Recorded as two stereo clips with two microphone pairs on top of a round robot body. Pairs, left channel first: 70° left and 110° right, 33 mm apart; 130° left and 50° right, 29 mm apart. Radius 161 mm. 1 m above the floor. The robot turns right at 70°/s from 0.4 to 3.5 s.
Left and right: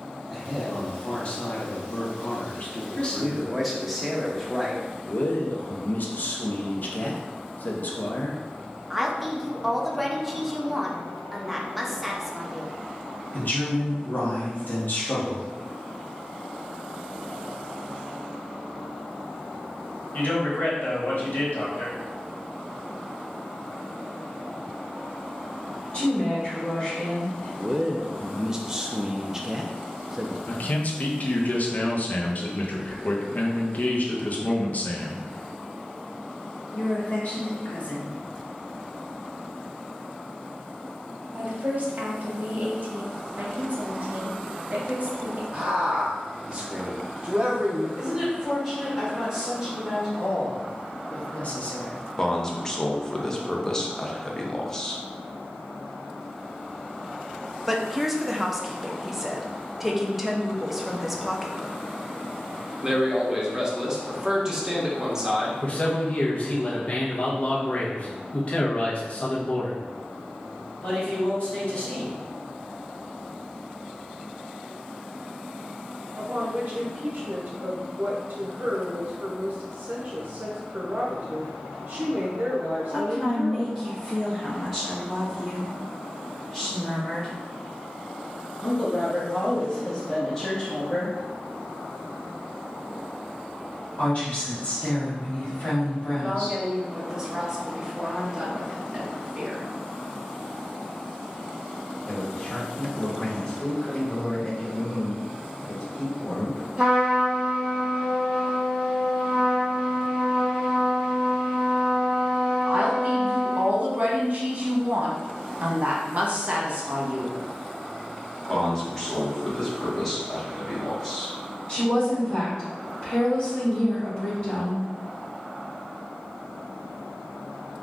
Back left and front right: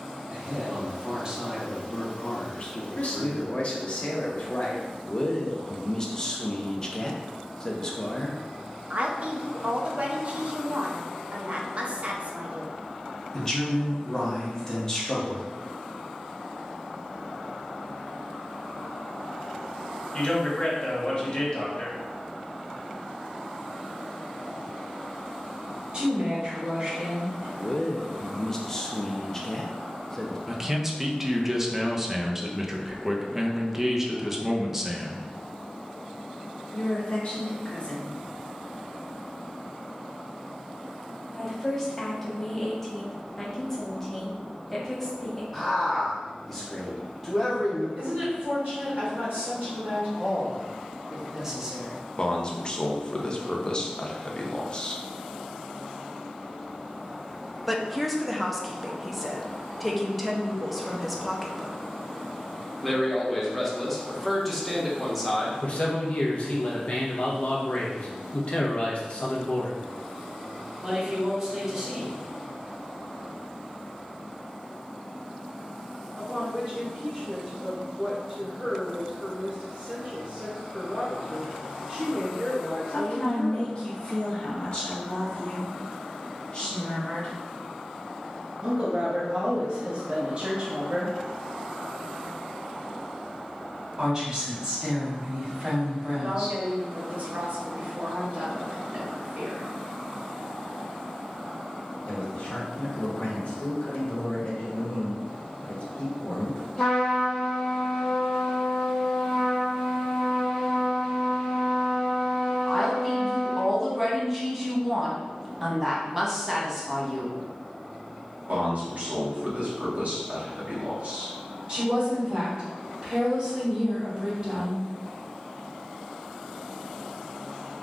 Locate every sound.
0.3 s a man speaking: 45° right, 1.0 m; by 3.5 s 175° left, 1.0 m
3.0 s a man speaking: 125° left, 1.0 m; by 4.8 s 160° left, 1.0 m
5.0 s a man speaking: 85° left, 0.8 m
8.9 s a woman speaking: 40° right, 0.7 m
13.3 s a man speaking: 80° left, 1.0 m
20.1 s a man speaking: 85° left, 1.3 m
25.9 s a woman speaking: 15° left, 1.8 m
27.6 s a man speaking: 175° right, 0.5 m
30.5 s a man speaking: 40° left, 0.7 m
36.7 s a woman speaking: 105° left, 1.6 m
41.3 s a woman speaking: 150° right, 0.9 m
45.5 s a man speaking: 160° right, 0.6 m
48.0 s a woman speaking: 45° right, 1.8 m
50.2 s a man speaking: 30° left, 1.0 m
52.2 s a man speaking: 145° left, 0.7 m
57.7 s a woman speaking: 175° right, 0.7 m
62.8 s a man speaking: 160° right, 0.9 m
65.6 s a man speaking: 120° left, 0.8 m
70.8 s a man speaking: 25° left, 1.5 m
76.2 s a woman speaking: 125° right, 0.6 m
82.9 s a woman speaking: 155° left, 0.9 m
88.6 s a woman speaking: 5° right, 0.9 m
94.0 s a woman speaking: 15° left, 1.9 m
96.2 s a woman speaking: 55° right, 1.2 m
102.1 s a man speaking: 140° left, 1.2 m
106.8 s a trumpet: 170° right, 1.0 m
112.7 s a woman speaking: 135° right, 0.9 m
118.5 s a man speaking: 15° right, 1.3 m
121.7 s a woman speaking: 5° left, 1.8 m